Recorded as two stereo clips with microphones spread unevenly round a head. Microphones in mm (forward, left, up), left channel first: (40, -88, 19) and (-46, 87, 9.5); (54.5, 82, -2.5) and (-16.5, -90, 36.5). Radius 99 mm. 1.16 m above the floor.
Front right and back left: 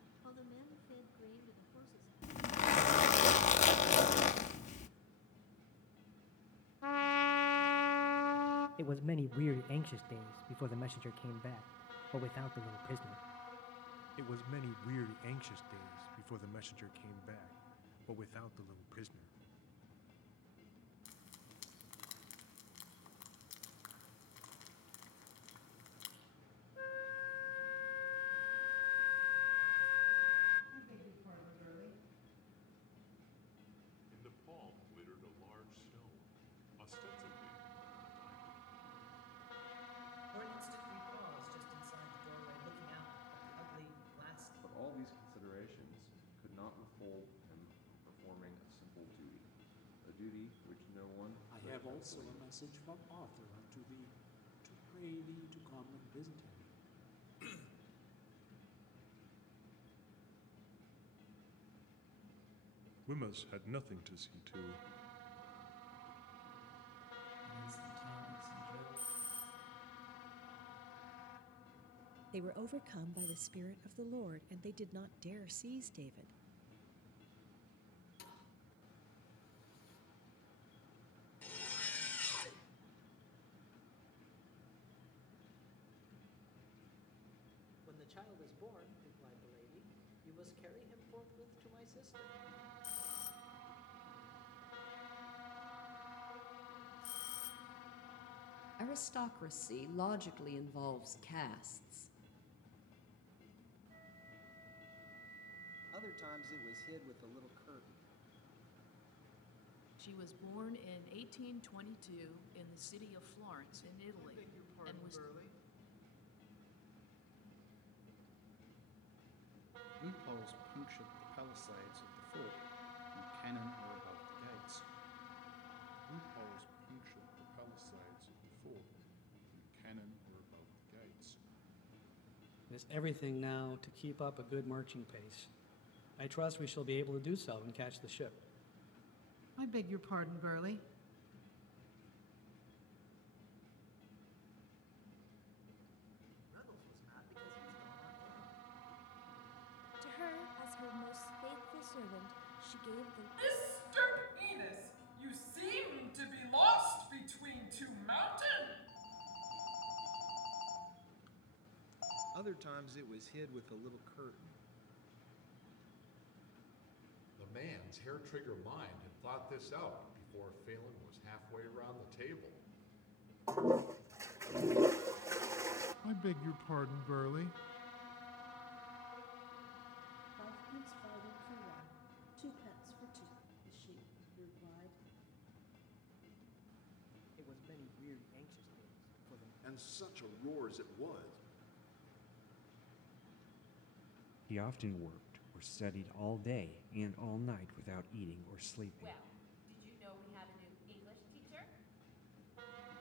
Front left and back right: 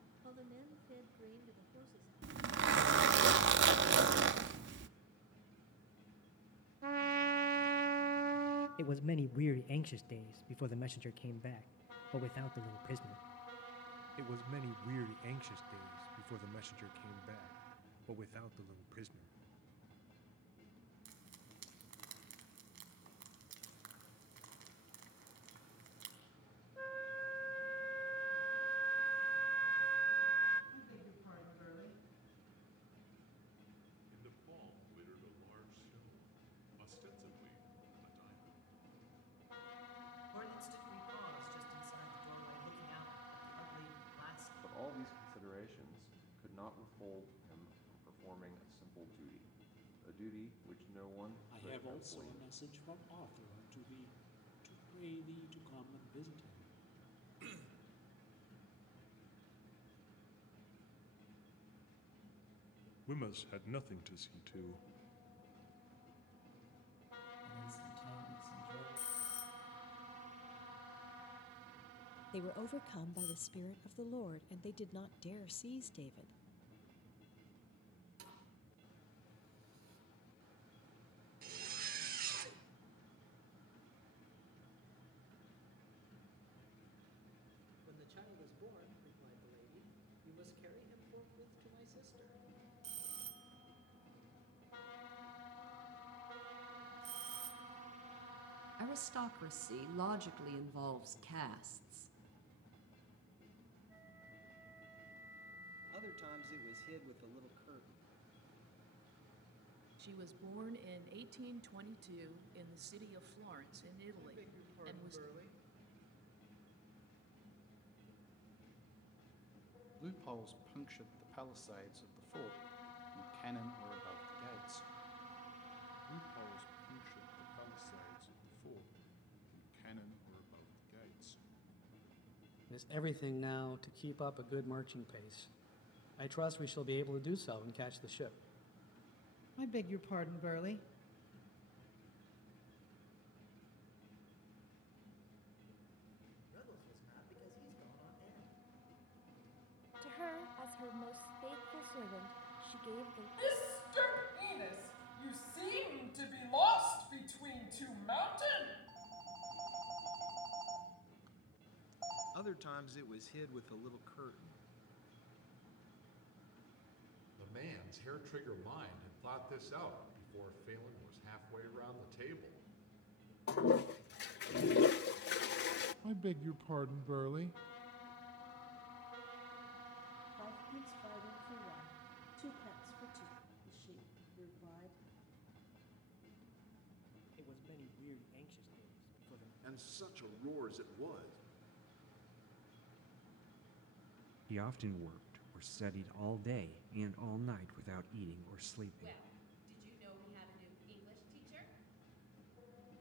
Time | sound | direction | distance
0.2 | a woman speaking | 65° right | 2 m
2.2 | a zipper | 115° right | 1.0 m
6.8 | a trumpet | 70° right | 1.6 m
8.8 | a man speaking | 20° left | 0.5 m
14.2 | a man speaking | 75° right | 0.6 m
21.1 | frying | 90° right | 4 m
26.8 | a flute | 15° right | 2 m
30.7 | a man speaking | 65° left | 8 m
34.1 | a man speaking | 150° right | 4.5 m
40.3 | a man speaking | 75° left | 4.5 m
44.6 | a man speaking | 25° right | 1.8 m
51.5 | a man speaking | 10° left | 3 m
57.4 | throat clearing | 90° right | 1.8 m
63.1 | a man speaking | 90° left | 1.2 m
67.5 | a man speaking | 130° left | 6.5 m
69.0 | a bell | 35° left | 4.5 m
72.3 | a woman speaking | 100° left | 0.5 m
78.2 | a thud | 105° right | 6 m
81.4 | a zipper | 140° right | 1.3 m
87.9 | a man speaking | 155° right | 3.5 m
92.8 | a bell | 70° right | 1.8 m
98.8 | a woman speaking | 110° right | 1.2 m
103.9 | a flute | 170° left | 3 m
105.9 | a man speaking | 175° right | 1.6 m
110.0 | a woman speaking | 75° right | 1.7 m
114.2 | a man speaking | 75° right | 4 m
120.0 | a man speaking | 155° left | 1.8 m
126.1 | a man speaking | 80° left | 1.6 m
132.7 | a man speaking | straight ahead | 1.0 m
139.6 | a man speaking | 120° left | 1.2 m
146.5 | a man speaking | 120° left | 3.5 m
150.0 | a woman speaking | 25° right | 1.1 m
153.4 | a shout | 140° left | 6 m
158.9 | a phone ringing | 45° right | 3.5 m
162.3 | a man speaking | 75° left | 0.8 m
167.4 | a man speaking | 105° right | 3.5 m
173.5 | a toilet flushing | 40° left | 0.6 m
176.0 | a man speaking | 50° right | 0.8 m
180.4 | a woman speaking | 10° right | 3 m
187.4 | a man speaking | 10° left | 2 m
189.6 | a man speaking | 95° right | 3 m
194.5 | a man speaking | 110° right | 0.6 m
198.9 | a woman speaking | 160° right | 5.5 m